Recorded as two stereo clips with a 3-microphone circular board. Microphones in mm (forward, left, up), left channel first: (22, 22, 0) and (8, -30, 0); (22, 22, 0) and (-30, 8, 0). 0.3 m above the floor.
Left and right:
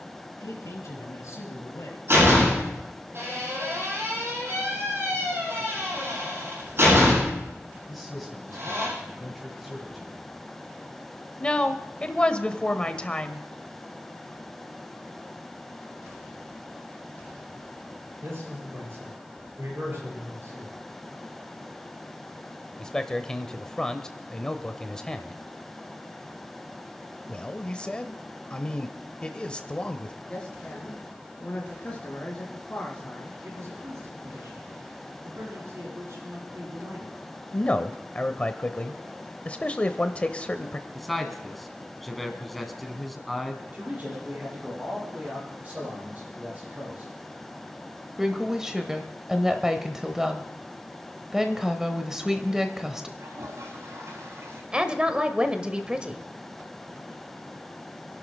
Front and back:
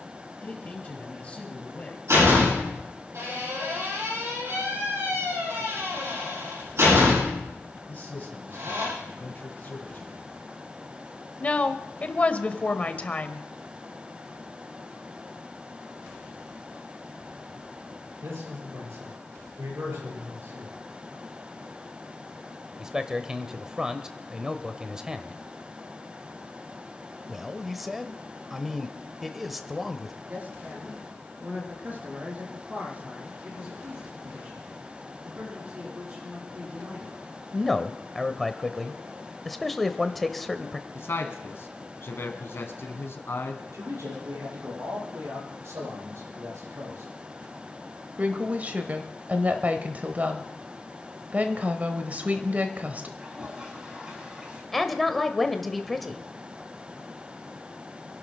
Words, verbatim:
No, it was before my time. This is the concept. Reverse of the concept. The inspector came to the front, a notebook in his hand. Well, he said, I mean, it is thronged with... Yes, Captain. One of the customers at the car time. It was a peaceful condition. The frequency of which might be delighted. No, I replied quickly. Especially if one takes certain... Besides this, Javert possessed in his eye... To reach it, we have to go all the way up salons, west coast. Sprinkle with sugar and let bake until done. Then cover with a sweetened egg custard. Anne did not like women to be pretty.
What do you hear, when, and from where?
0.4 s a man speaking: 80° left, 5.5 m
2.1 s a door slam: 140° right, 10 m
7.9 s a man speaking: 15° right, 2 m
11.4 s a woman speaking: 30° left, 1.1 m
18.2 s a man speaking: 140° right, 7.5 m
22.8 s a man speaking: 135° left, 0.9 m
27.3 s a man speaking: 110° left, 1.0 m
30.3 s a man speaking: 140° left, 5 m
33.4 s a man speaking: 125° right, 6 m
37.5 s a man speaking: 100° left, 1.0 m
40.9 s a man speaking: 10° right, 2 m
43.7 s a man speaking: 160° right, 8 m
48.2 s a woman speaking: 175° right, 1.1 m
53.2 s a toilet flushing: 95° right, 6.5 m
54.7 s a woman speaking: 70° right, 1.1 m